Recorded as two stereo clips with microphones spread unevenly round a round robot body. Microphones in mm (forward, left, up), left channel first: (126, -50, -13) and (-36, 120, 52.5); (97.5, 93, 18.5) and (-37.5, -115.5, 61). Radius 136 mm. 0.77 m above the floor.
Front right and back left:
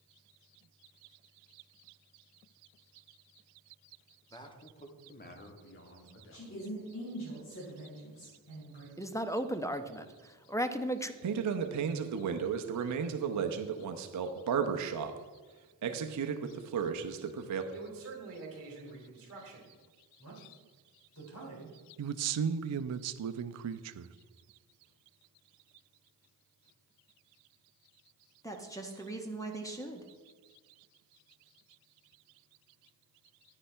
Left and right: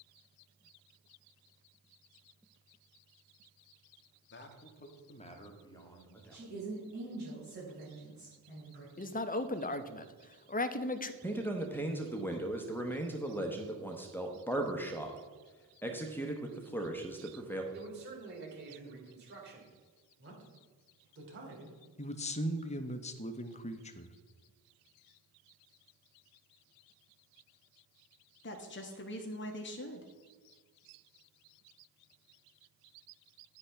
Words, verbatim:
That will put the matter beyond a doubt. She is an angel, said vengeance and grace. It is not open to argument or academic. Tr- Painted on the panes of the window is the remains of a legend that once spelled barber shop, executed with the flourishes that prevail. It would certainly occasion reconstruction. What? The tide? You would soon be amidst living creatures. That's just the reason why they should.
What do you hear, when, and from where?
4.3 s a man speaking: 20° left, 1.4 m; by 6.5 s 30° right, 2.0 m
6.3 s a woman speaking: 70° right, 5 m
9.0 s a man speaking: 15° left, 0.7 m
11.2 s a man speaking: 130° left, 0.8 m
17.7 s a man speaking: straight behind, 2.5 m
20.2 s a man speaking: 75° right, 2.5 m
22.0 s a man speaking: 110° left, 0.6 m
28.4 s a woman speaking: 20° left, 1.0 m